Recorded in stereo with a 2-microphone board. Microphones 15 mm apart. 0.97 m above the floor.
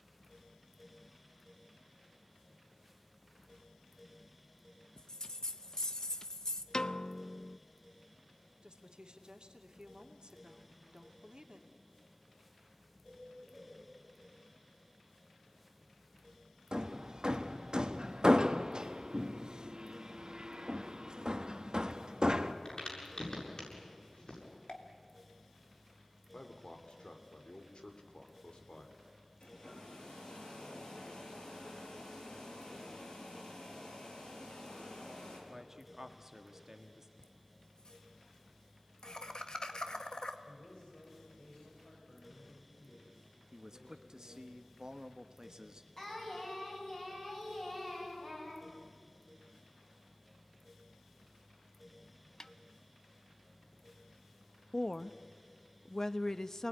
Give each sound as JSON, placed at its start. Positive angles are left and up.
{"t": 5.0, "sound": "a bell", "side_deg": 40, "distance_m": 1.2}
{"t": 6.7, "sound": "a piano", "side_deg": 40, "distance_m": 0.5}
{"t": 8.6, "sound": "a woman speaking", "side_deg": -55, "distance_m": 2.5}
{"t": 13.1, "sound": "a bird", "side_deg": 25, "distance_m": 8.0}
{"t": 16.7, "sound": "hammering", "side_deg": -50, "distance_m": 1.4}
{"t": 22.6, "sound": "a crack", "side_deg": 50, "distance_m": 7.5}
{"t": 24.7, "sound": "a pop", "side_deg": 65, "distance_m": 2.5}
{"t": 26.3, "sound": "a man speaking", "side_deg": 65, "distance_m": 3.0}
{"t": 29.4, "sound": "a hair dryer", "side_deg": 60, "distance_m": 9.0}
{"t": 35.5, "sound": "a man speaking", "side_deg": -25, "distance_m": 1.4}
{"t": 37.2, "sound": "laughter", "side_deg": 45, "distance_m": 1.8}
{"t": 40.5, "sound": "a man speaking", "side_deg": 60, "distance_m": 5.5}
{"t": 43.5, "sound": "a man speaking", "side_deg": -40, "distance_m": 1.1}
{"t": 46.0, "sound": "singing", "side_deg": 30, "distance_m": 7.5}
{"t": 52.4, "sound": "a snare drum", "side_deg": 35, "distance_m": 0.7}
{"t": 54.7, "sound": "a woman speaking", "side_deg": 25, "distance_m": 0.8}